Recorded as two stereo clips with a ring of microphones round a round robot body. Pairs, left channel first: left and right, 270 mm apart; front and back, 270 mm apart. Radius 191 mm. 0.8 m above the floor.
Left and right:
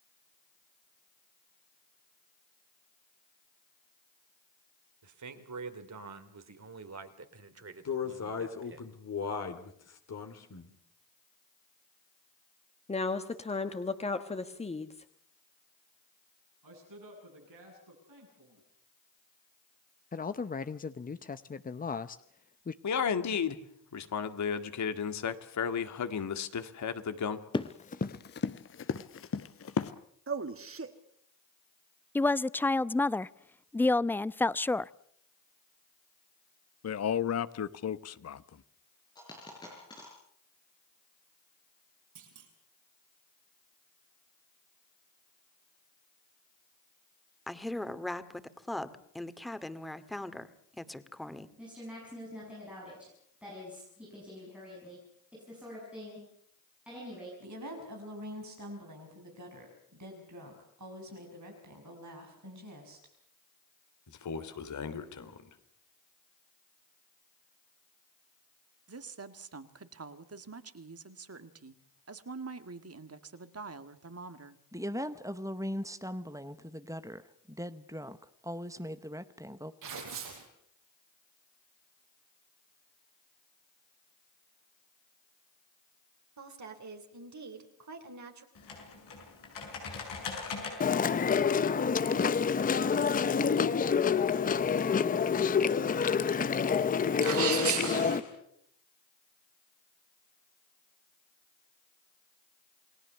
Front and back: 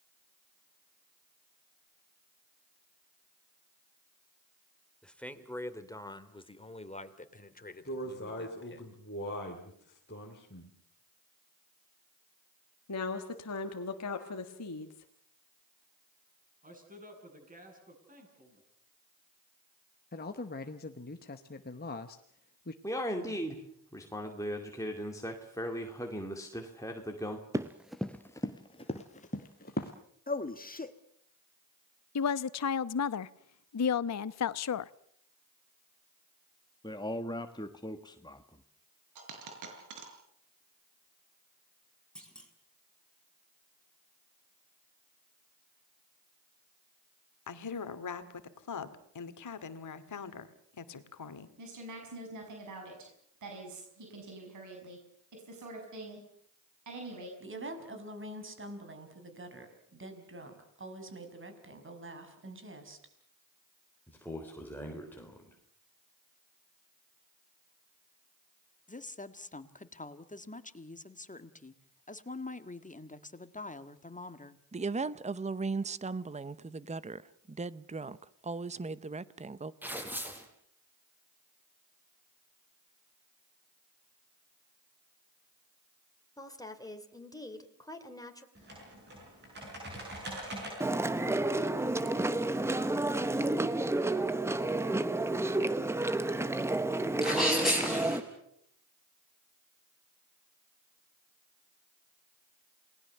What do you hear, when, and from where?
5.0 s a man speaking: 90° right, 3 m; by 8.8 s 45° right, 3 m
7.8 s a man speaking: 65° left, 2.5 m
12.9 s a woman speaking: 25° left, 1.6 m
16.6 s a man speaking: 120° right, 10 m
20.1 s a man speaking: 40° left, 0.9 m
22.8 s a man speaking: 80° left, 2 m
27.5 s running footsteps: 125° left, 0.7 m; by 29.9 s 60° left, 1.5 m
30.3 s a man speaking: 55° right, 1.6 m
32.1 s a woman speaking: 5° left, 0.7 m
36.8 s a man speaking: 75° left, 1.0 m
39.1 s a dropped coin: 170° left, 5.5 m
42.1 s a clunk: 85° right, 6.5 m
47.5 s a woman speaking: straight ahead, 2 m
51.6 s a woman speaking: 175° right, 6 m
57.4 s a woman speaking: 140° right, 6 m
64.1 s a man speaking: 85° left, 3.5 m
68.9 s a woman speaking: 60° right, 1.9 m
74.7 s a woman speaking: 155° right, 0.8 m
79.8 s tearing paper: 95° right, 5.5 m
86.4 s a woman speaking: 75° right, 3 m
88.5 s typing on a keyboard: 115° left, 7 m
90.8 s chewing: 110° left, 0.7 m
97.2 s a sneeze: 90° right, 6 m